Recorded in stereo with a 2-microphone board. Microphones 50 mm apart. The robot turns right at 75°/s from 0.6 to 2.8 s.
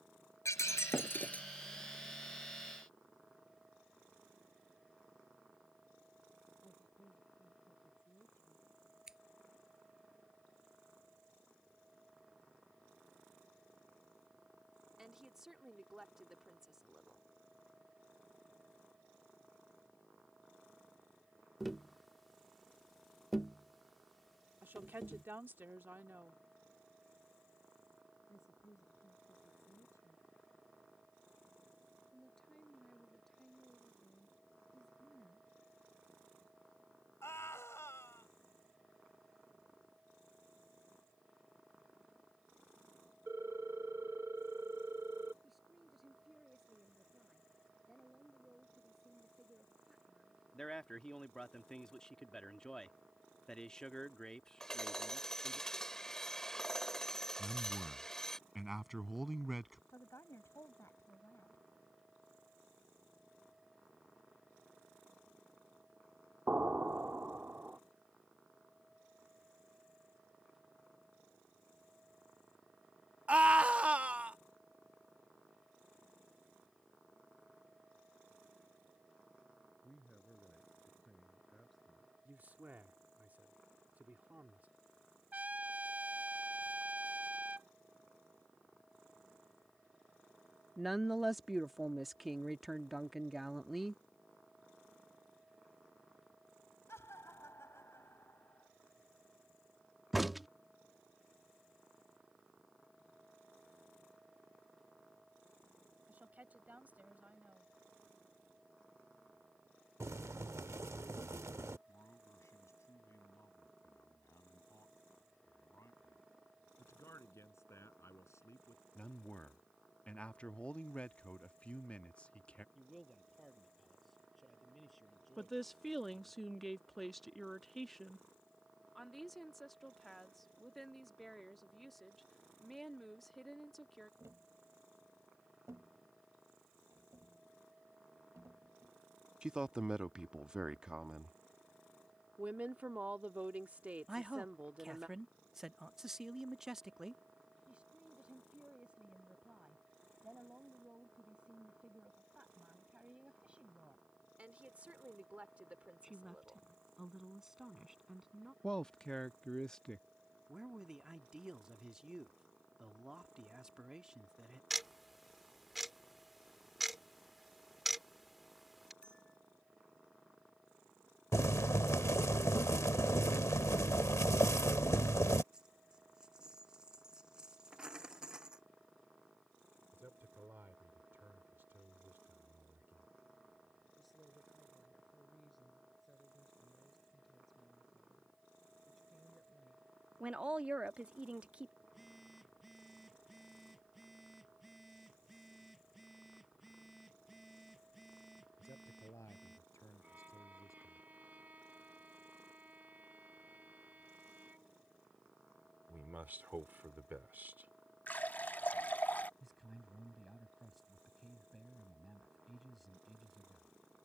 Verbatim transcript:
And he had certainly neglected the princess a little. I shall catch it downstairs, I know. I suppose it comes with its nature. From the time when I was a tiny little girl, his owner. Ah! He screamed at him furiously in reply. Then along the road could be seen the figure of a fat man. Thereafter, he only brought them things which she could better enjoy. That is, sugar, grapes, raisins, and... One word, and after holding Red... So the gardener told that to the lad. Ah! We have a right to claim abstinence. You swear, I said, to be harmless. None the less beautiful, Miss King, returned Duncan gallantly. I shall catch it downstairs, I know. Moreover, she was truly in love with the young man and thought, rightly. But to guard against that, I will sleep with... None were. And after holding Redcoat a few minutes, he kept... You will then pardon me, Alice, should I diminish your enjoyment. But this feeling soon gave place to irritation. On these ancestral paths, within these barriers of usage, man moves hidden and secure... She thought the meadow people very common. Women from all the voting states I assembled hope, in Catherine, said Aunt Cecilia majestically. She screamed at him furiously in reply. Then along the road could be seen the figure of a fat man carrying a fishing rod. And he had certainly neglected the princess She left a little. him, a little astonished and not... Twelfth characteristic. Where were the ideals of his youth? The lofty aspirations that had... When all Europe is eating to keep... Septic alive and the turn is still existing. We must hope for the best. His kind roamed the outer crust with the cave bear and the mammoth ages and ages ago.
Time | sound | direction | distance
0.5 | breaking glass | 90° left | ?
6.6 | a woman speaking | 45° left (ahead or behind) | ?
9.1 | scissors | 15° right (ahead or behind) | ?
15.0 | a woman speaking | 10° right (ahead or behind) | ?
21.6 | tapping | 5° left (ahead or behind) | ?
24.6 | a woman speaking | 40° right (ahead or behind) | ?
28.3 | a woman speaking | 80° left | ?
32.1 | a woman speaking | 10° left (ahead or behind) | ?
37.2 | a scream | 65° left (ahead or behind) | ?
43.3 | a ringtone | 65° right (ahead or behind) | ?
45.4 | a woman speaking | 5° right (ahead or behind) | ?
50.5 | a man speaking | 15° left (ahead or behind) | ?
54.6 | hammering | 10° left (ahead or behind) | ?
57.4 | a man speaking | 5° right (ahead or behind) | ?
59.9 | a woman speaking | 75° left (ahead or behind) | ?
66.5 | an explosion | 45° right (ahead or behind) | ?
73.3 | a scream | 25° right (ahead or behind) | ?
79.8 | a man speaking | centre (ahead or behind) | ?
82.2 | a man speaking | 35° right (ahead or behind) | ?
85.3 | a trumpet | 35° right (ahead or behind) | ?
90.8 | a woman speaking | 5° right (ahead or behind) | ?
96.9 | laughter | 65° left (ahead or behind) | ?
100.1 | a crack | centre (ahead or behind) | ?
106.1 | a woman speaking | 30° right (ahead or behind) | ?
110.0 | boiling | 80° right | ?
111.9 | a man speaking | 75° left (ahead or behind) | ?
116.8 | a man speaking | 75° left (ahead or behind) | ?
119.0 | a man speaking | 25° left (ahead or behind) | ?
122.8 | a man speaking | 5° left (ahead or behind) | ?
125.4 | a woman speaking | 5° left (ahead or behind) | ?
128.9 | a woman speaking | 5° left (ahead or behind) | ?
134.2 | tapping | 80° right | ?
139.4 | a man speaking | 15° right (ahead or behind) | ?
142.4 | a woman speaking | 30° right (ahead or behind) | ?
144.1 | a man speaking | 5° right (ahead or behind) | ?
147.7 | a woman speaking | 20° right (ahead or behind) | ?
154.4 | a woman speaking | 25° right (ahead or behind) | ?
156.0 | a woman speaking | 10° right (ahead or behind) | ?
158.6 | a man speaking | 15° left (ahead or behind) | ?
160.5 | a man speaking | 15° right (ahead or behind) | ?
164.7 | ticking | 5° right (ahead or behind) | ?
169.0 | a bell | 15° left (ahead or behind) | ?
171.3 | boiling | 90° left | ?
175.5 | a dropped coin | 15° right (ahead or behind) | ?
179.9 | a man speaking | 50° right (ahead or behind) | ?
184.0 | a woman speaking | centre (ahead or behind) | ?
190.2 | a woman speaking | 20° right (ahead or behind) | ?
191.8 | a phone buzzing | 5° right (ahead or behind) | ?
198.6 | a man speaking | 85° left | ?
200.0 | a violin | 30° right (ahead or behind) | ?
205.9 | a man speaking | 40° right (ahead or behind) | ?
208.1 | a running tap | 40° left (ahead or behind) | ?
209.4 | a man speaking | centre (ahead or behind) | ?